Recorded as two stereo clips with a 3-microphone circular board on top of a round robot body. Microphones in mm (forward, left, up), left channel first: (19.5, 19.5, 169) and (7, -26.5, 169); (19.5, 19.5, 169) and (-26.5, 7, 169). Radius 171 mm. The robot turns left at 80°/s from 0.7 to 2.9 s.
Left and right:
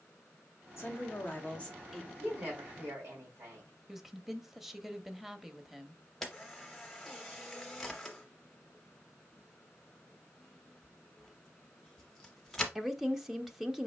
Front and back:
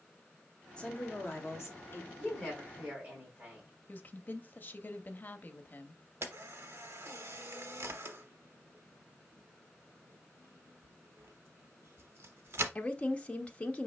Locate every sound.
0.8 s a woman speaking: 80° left, 1.7 m; by 2.1 s 25° right, 1.7 m
2.2 s a woman speaking: 45° right, 2.5 m; by 3.7 s 105° right, 2.5 m
3.9 s a woman speaking: 25° right, 1.0 m
6.2 s a camera shutter: 160° left, 0.5 m
12.8 s a woman speaking: 30° right, 0.8 m